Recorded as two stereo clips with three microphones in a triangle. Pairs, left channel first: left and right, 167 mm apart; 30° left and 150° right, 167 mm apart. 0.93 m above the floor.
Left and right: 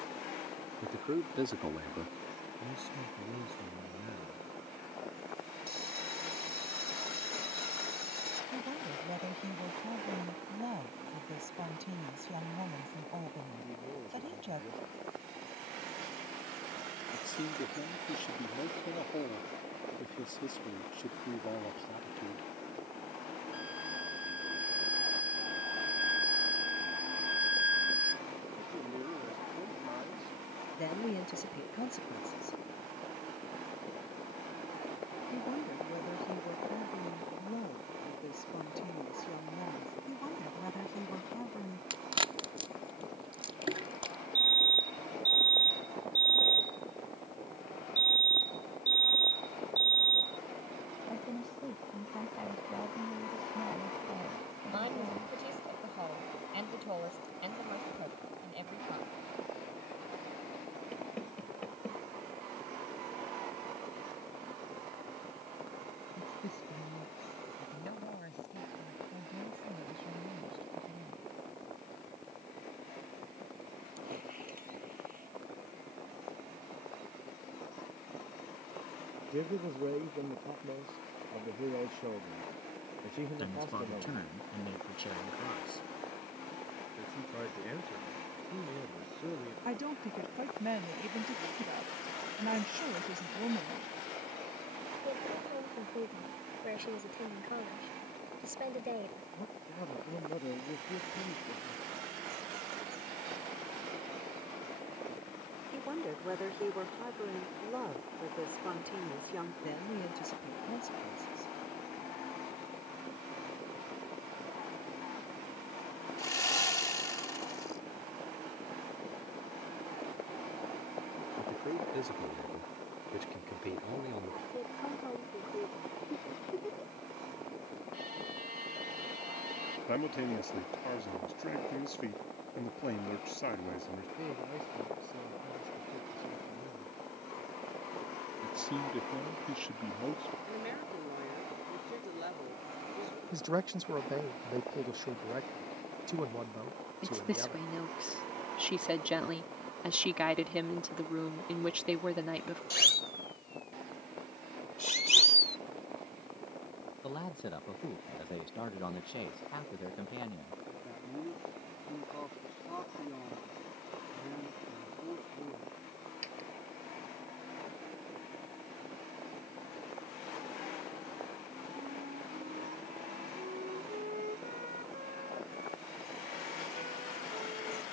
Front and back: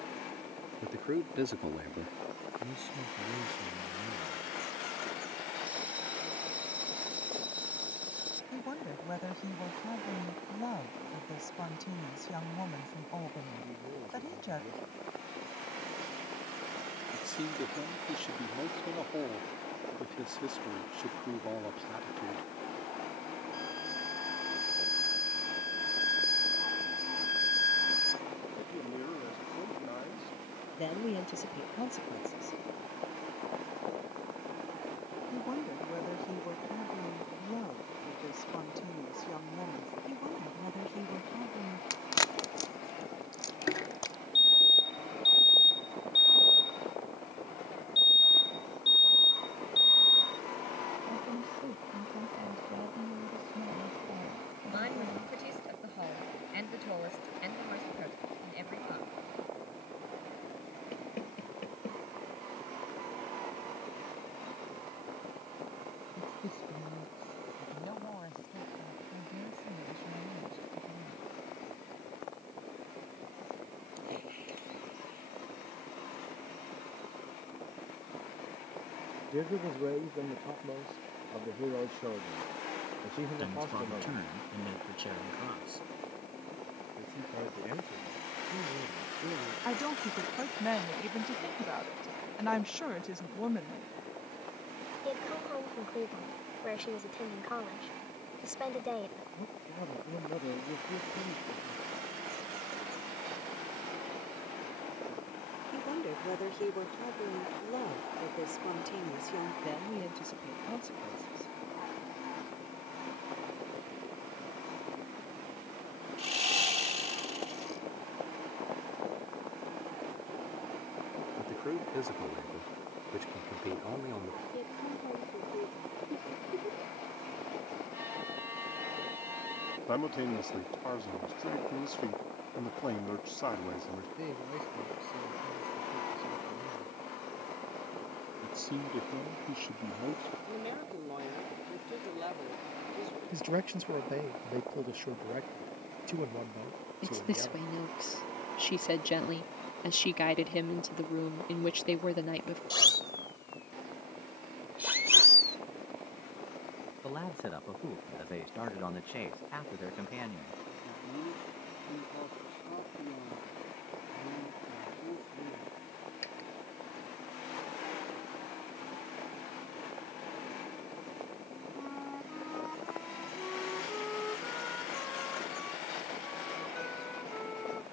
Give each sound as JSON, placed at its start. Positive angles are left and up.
{"t": 0.8, "sound": "a man speaking", "azimuth_deg": -145}
{"t": 2.6, "sound": "a man speaking", "azimuth_deg": -100}
{"t": 5.7, "sound": "a bell", "azimuth_deg": -70}
{"t": 8.5, "sound": "a woman speaking", "azimuth_deg": -40}
{"t": 13.6, "sound": "a man speaking", "azimuth_deg": 180}
{"t": 17.1, "sound": "a man speaking", "azimuth_deg": 125}
{"t": 23.5, "sound": "a violin", "azimuth_deg": -170}
{"t": 28.6, "sound": "a man speaking", "azimuth_deg": -30}
{"t": 30.8, "sound": "a man speaking", "azimuth_deg": 75}
{"t": 35.3, "sound": "a woman speaking", "azimuth_deg": 95}
{"t": 40.1, "sound": "a woman speaking", "azimuth_deg": 165}
{"t": 41.9, "sound": "a crack", "azimuth_deg": -35}
{"t": 44.4, "sound": "a fire alarm", "azimuth_deg": 125}
{"t": 51.1, "sound": "a woman speaking", "azimuth_deg": 180}
{"t": 54.7, "sound": "a woman speaking", "azimuth_deg": -145}
{"t": 60.9, "sound": "knocking", "azimuth_deg": 10}
{"t": 66.2, "sound": "a woman speaking", "azimuth_deg": 85}
{"t": 67.6, "sound": "a woman speaking", "azimuth_deg": 90}
{"t": 69.1, "sound": "a woman speaking", "azimuth_deg": -145}
{"t": 74.0, "sound": "a squeak", "azimuth_deg": -120}
{"t": 79.3, "sound": "a man speaking", "azimuth_deg": -90}
{"t": 83.4, "sound": "a man speaking", "azimuth_deg": 150}
{"t": 87.0, "sound": "a man speaking", "azimuth_deg": 175}
{"t": 89.7, "sound": "a woman speaking", "azimuth_deg": -65}
{"t": 95.0, "sound": "a woman speaking", "azimuth_deg": -65}
{"t": 99.4, "sound": "a man speaking", "azimuth_deg": 55}
{"t": 105.7, "sound": "a woman speaking", "azimuth_deg": -10}
{"t": 109.6, "sound": "a man speaking", "azimuth_deg": 110}
{"t": 116.2, "sound": "sawing", "azimuth_deg": 160}
{"t": 121.4, "sound": "a man speaking", "azimuth_deg": -80}
{"t": 124.5, "sound": "a woman speaking", "azimuth_deg": 15}
{"t": 126.1, "sound": "a giggle", "azimuth_deg": 175}
{"t": 127.9, "sound": "a violin", "azimuth_deg": -75}
{"t": 129.9, "sound": "a man speaking", "azimuth_deg": 90}
{"t": 134.2, "sound": "a man speaking", "azimuth_deg": -125}
{"t": 138.4, "sound": "a man speaking", "azimuth_deg": -175}
{"t": 140.4, "sound": "a woman speaking", "azimuth_deg": -95}
{"t": 143.3, "sound": "a man speaking", "azimuth_deg": -150}
{"t": 147.0, "sound": "a woman speaking", "azimuth_deg": -5}
{"t": 152.7, "sound": "a siren", "azimuth_deg": 95}
{"t": 157.0, "sound": "a man speaking", "azimuth_deg": 95}
{"t": 160.7, "sound": "a man speaking", "azimuth_deg": 10}
{"t": 166.2, "sound": "a dropped coin", "azimuth_deg": -45}
{"t": 171.7, "sound": "a flute", "azimuth_deg": -55}